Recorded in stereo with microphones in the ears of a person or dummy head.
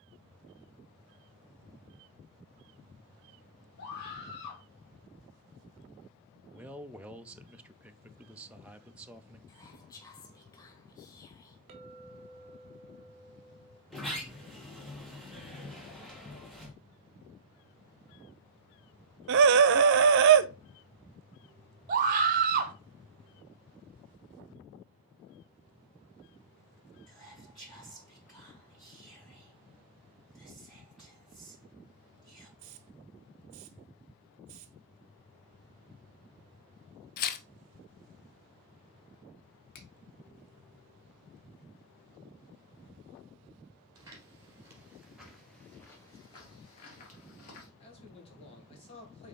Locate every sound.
3.8 s a scream: 60° left (ahead or behind), 2.5 m
6.5 s a man speaking: 5° right (ahead or behind), 0.6 m
9.5 s whispering: 20° left (ahead or behind), 0.9 m
11.7 s a clink: 25° right (ahead or behind), 0.6 m
13.9 s a sliding door: centre (ahead or behind), 1.4 m
19.3 s a scream: 55° right (ahead or behind), 0.7 m
21.9 s a scream: 45° right (ahead or behind), 1.0 m
27.1 s whispering: 5° left (ahead or behind), 4 m
32.6 s a hiss: 40° right (ahead or behind), 0.8 m
37.2 s tearing paper: 50° left (ahead or behind), 0.8 m
39.8 s a finger snap: 50° left (ahead or behind), 1.3 m
44.0 s footsteps: 20° right (ahead or behind), 2.5 m; by 47.7 s 50° left (ahead or behind), 2.5 m
47.8 s a man speaking: 35° left (ahead or behind), 1.9 m